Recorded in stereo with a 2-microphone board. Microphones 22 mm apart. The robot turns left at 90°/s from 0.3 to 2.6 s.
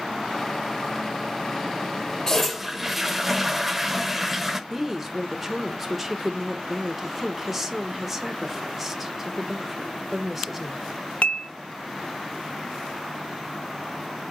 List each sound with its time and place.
2.3 s a toilet flushing: 25° left, 1.1 m; by 4.6 s 5° right, 1.1 m
4.7 s a woman speaking: 10° right (ahead or behind), 1.6 m
11.2 s dishes clattering: 70° left (ahead or behind), 1.1 m